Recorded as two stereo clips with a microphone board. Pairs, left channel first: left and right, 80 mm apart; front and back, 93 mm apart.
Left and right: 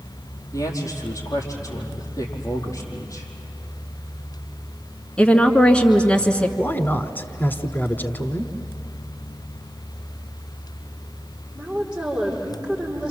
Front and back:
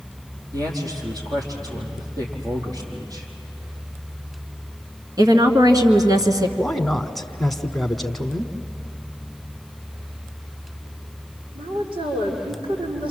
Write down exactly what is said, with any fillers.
The answers to his questions were in the thick, vulgar speech. If an operation was necessary... Why not? Asked the brave gentleman. Maladella couldn't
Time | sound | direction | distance
0.5 | a man speaking | 135° left | 4.5 m
5.2 | a woman speaking | 160° left | 1.8 m
6.6 | a man speaking | 90° left | 1.3 m
11.6 | a woman speaking | 170° right | 6 m